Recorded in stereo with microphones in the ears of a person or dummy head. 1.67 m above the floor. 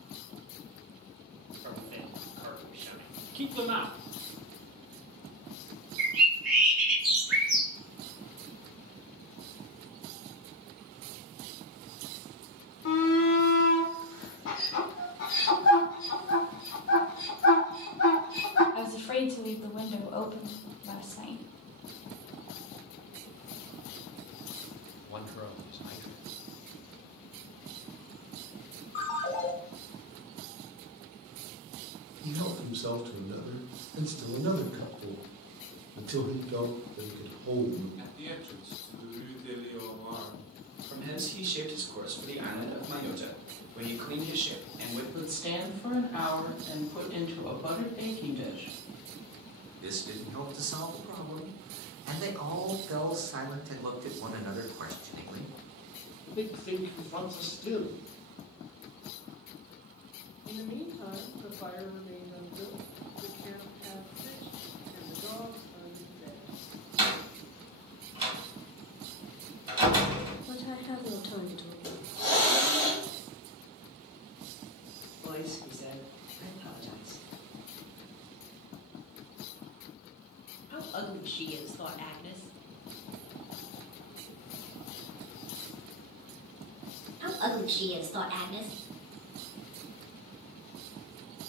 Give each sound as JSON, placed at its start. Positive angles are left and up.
{"t": 1.6, "sound": "a man speaking", "side_deg": -45, "distance_m": 1.0}
{"t": 6.0, "sound": "a bird", "side_deg": -35, "distance_m": 0.7}
{"t": 12.8, "sound": "a shout", "side_deg": 50, "distance_m": 0.5}
{"t": 18.7, "sound": "a woman speaking", "side_deg": 30, "distance_m": 0.9}
{"t": 25.1, "sound": "a man speaking", "side_deg": 55, "distance_m": 0.6}
{"t": 28.9, "sound": "a ringtone", "side_deg": 30, "distance_m": 0.9}
{"t": 32.2, "sound": "a man speaking", "side_deg": -70, "distance_m": 1.0}
{"t": 38.0, "sound": "a man speaking", "side_deg": -40, "distance_m": 1.7}
{"t": 40.9, "sound": "a man speaking", "side_deg": -50, "distance_m": 1.2}
{"t": 45.1, "sound": "a woman speaking", "side_deg": 15, "distance_m": 1.4}
{"t": 49.8, "sound": "a man speaking", "side_deg": -70, "distance_m": 0.9}
{"t": 56.3, "sound": "a man speaking", "side_deg": 35, "distance_m": 1.1}
{"t": 60.5, "sound": "a woman speaking", "side_deg": 5, "distance_m": 0.8}
{"t": 67.0, "sound": "a door slam", "side_deg": -30, "distance_m": 1.8}
{"t": 70.5, "sound": "a woman speaking", "side_deg": 20, "distance_m": 0.6}
{"t": 71.8, "sound": "a hiss", "side_deg": 20, "distance_m": 1.5}
{"t": 75.2, "sound": "a man speaking", "side_deg": -10, "distance_m": 1.3}
{"t": 80.7, "sound": "a woman speaking", "side_deg": 35, "distance_m": 0.8}
{"t": 87.2, "sound": "a woman speaking", "side_deg": -40, "distance_m": 1.8}